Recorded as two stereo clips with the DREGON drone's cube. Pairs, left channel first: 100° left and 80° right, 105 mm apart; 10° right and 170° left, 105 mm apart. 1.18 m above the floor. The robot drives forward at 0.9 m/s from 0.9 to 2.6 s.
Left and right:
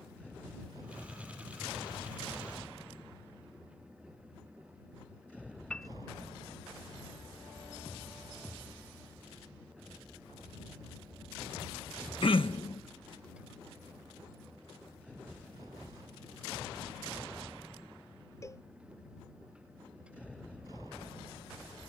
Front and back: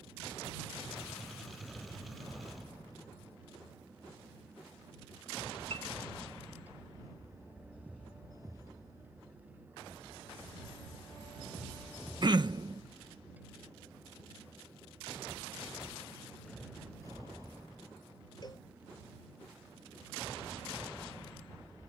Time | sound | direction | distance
5.7 | a piano | straight behind | ?
12.2 | throat clearing | 125° left | ?
18.4 | a cowbell | 40° left | ?